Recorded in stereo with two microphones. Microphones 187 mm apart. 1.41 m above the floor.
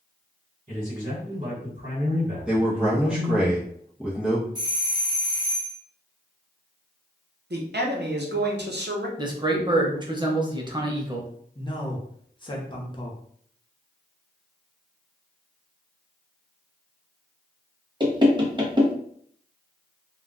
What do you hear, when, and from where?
0.7 s a man speaking: 50° right (ahead or behind), 1.2 m
2.5 s a man speaking: 5° right (ahead or behind), 0.6 m
4.5 s a doorbell: 25° right (ahead or behind), 0.8 m
7.5 s a man speaking: 75° right (ahead or behind), 0.7 m
9.2 s a man speaking: 25° right (ahead or behind), 0.6 m
11.6 s a man speaking: 30° left (ahead or behind), 0.8 m
18.0 s knocking: 25° right (ahead or behind), 0.7 m